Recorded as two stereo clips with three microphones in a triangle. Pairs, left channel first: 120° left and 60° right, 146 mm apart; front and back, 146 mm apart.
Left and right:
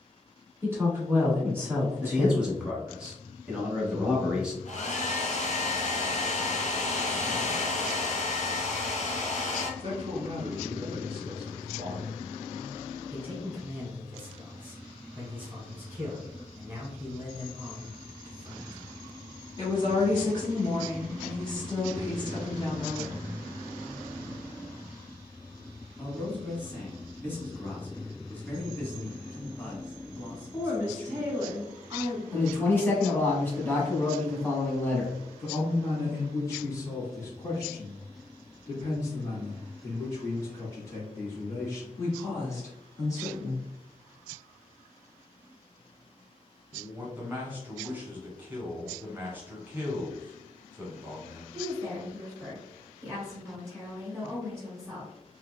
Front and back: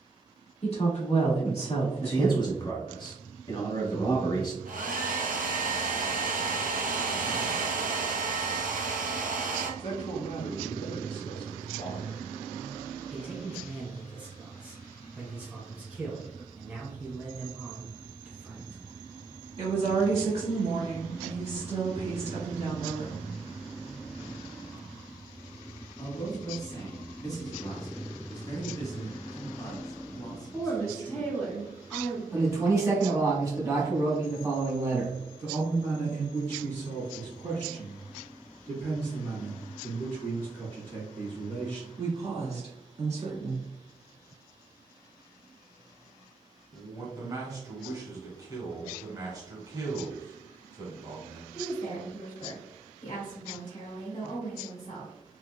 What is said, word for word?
He talked well himself. His dance was in progress, in honor of the robberies. Sexual matters should never discuss. They take him to men with this loss, when his father was killed, and now he led them on to fight. It was already six in the morning, and he still paced up and down the road. While Rosebud sang, Missus Rosser was very busy with buds and blossoms. Poor Miss Taylor. On the twenty-second of August, the doctor wrote me the following letter. The only manner in which we solve this question depends the manner in which we must cogitate these relations. We paused, uncertain. What the master wishes to kill, the master kills, said Faulkner. He was there when he was hurt. He asked voluntarily, though only to himself.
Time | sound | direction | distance
0.6 | a woman speaking | 10° left | 1.5 m
2.0 | a man speaking | 20° left | 1.2 m
4.7 | a hair dryer | 160° left | 0.8 m
9.8 | a man speaking | 30° right | 1.5 m
13.1 | a man speaking | 120° right | 1.3 m
19.6 | a woman speaking | 165° left | 1.7 m
26.0 | a man speaking | 50° left | 1.3 m
30.5 | a woman speaking | 50° right | 1.0 m
32.3 | a man speaking | 170° left | 1.1 m
35.4 | a man speaking | 175° left | 1.9 m
42.0 | a woman speaking | straight behind | 1.9 m
46.7 | a man speaking | 130° right | 1.3 m
51.5 | a woman speaking | 5° left | 1.8 m